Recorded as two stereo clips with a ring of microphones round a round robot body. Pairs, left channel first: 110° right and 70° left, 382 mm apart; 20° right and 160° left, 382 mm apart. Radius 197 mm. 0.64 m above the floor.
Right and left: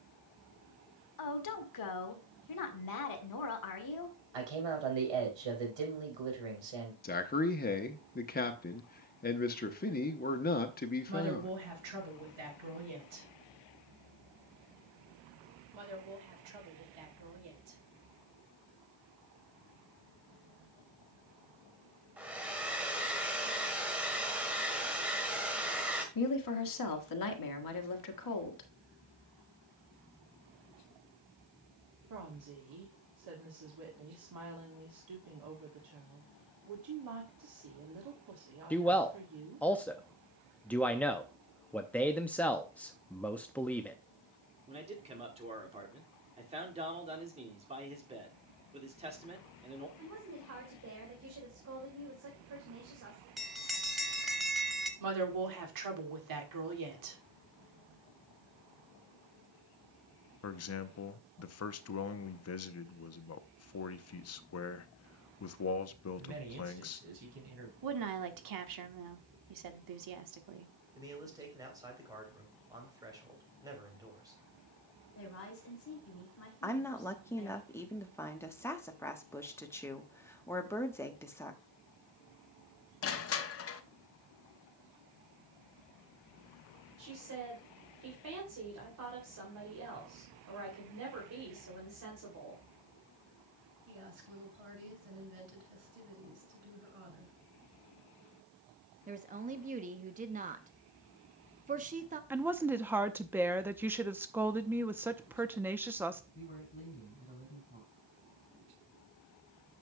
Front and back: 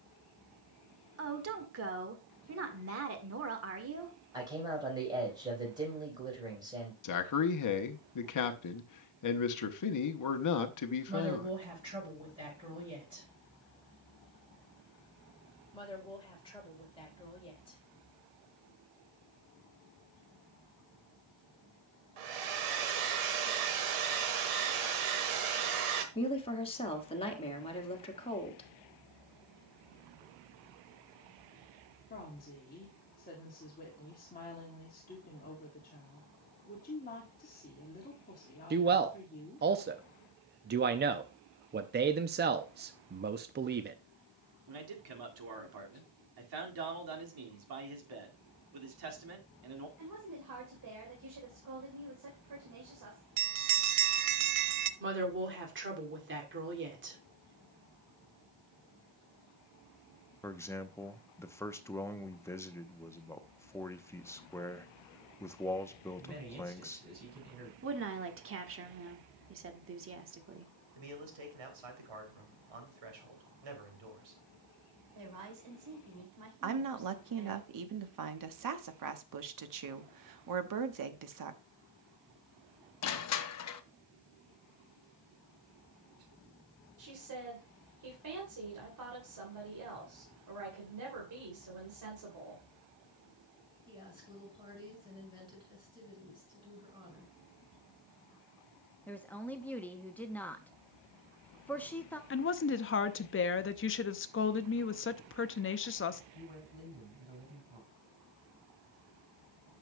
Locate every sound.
1.2 s a woman speaking: 150° right, 1.7 m
4.3 s a man speaking: 80° left, 4 m
7.0 s a man speaking: 50° right, 0.8 m
11.1 s a woman speaking: 90° left, 7 m
15.7 s a woman speaking: 55° left, 3 m
22.2 s a hair dryer: 155° left, 1.3 m
26.1 s a woman speaking: 95° right, 1.5 m
32.1 s a woman speaking: 40° left, 1.6 m
38.7 s a man speaking: 165° left, 0.6 m
44.7 s a man speaking: 140° left, 2.0 m
50.0 s a woman speaking: 120° left, 2.5 m
53.4 s a bell: 155° left, 0.7 m
55.0 s a woman speaking: 100° left, 2 m
60.4 s a man speaking: 100° right, 0.7 m
66.2 s a man speaking: 90° left, 5.5 m
67.8 s a woman speaking: 100° left, 1.3 m
71.0 s a man speaking: 150° left, 3.5 m
75.2 s a woman speaking: 170° right, 2.5 m
76.6 s a woman speaking: 165° left, 1.0 m
83.0 s crushing: 65° right, 0.7 m
87.0 s a woman speaking: 115° left, 3 m
93.9 s a woman speaking: 80° left, 7 m
99.1 s a woman speaking: 55° left, 0.7 m
102.3 s a woman speaking: 10° right, 0.6 m
106.3 s a man speaking: 140° left, 5 m